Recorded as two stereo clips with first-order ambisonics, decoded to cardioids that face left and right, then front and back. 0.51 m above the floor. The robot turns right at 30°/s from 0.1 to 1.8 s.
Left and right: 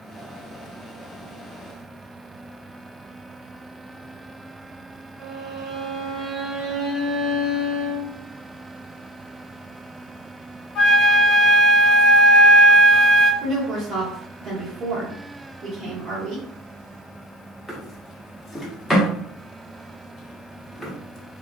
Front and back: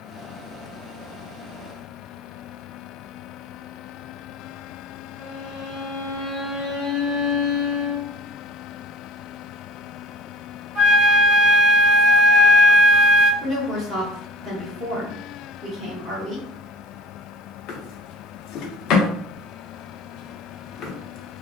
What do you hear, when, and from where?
5.2 s a violin: 160° right, 1.0 m
10.8 s a flute: 150° left, 1.6 m
13.4 s a woman speaking: 130° right, 1.0 m
17.7 s a drawer: 5° left, 0.6 m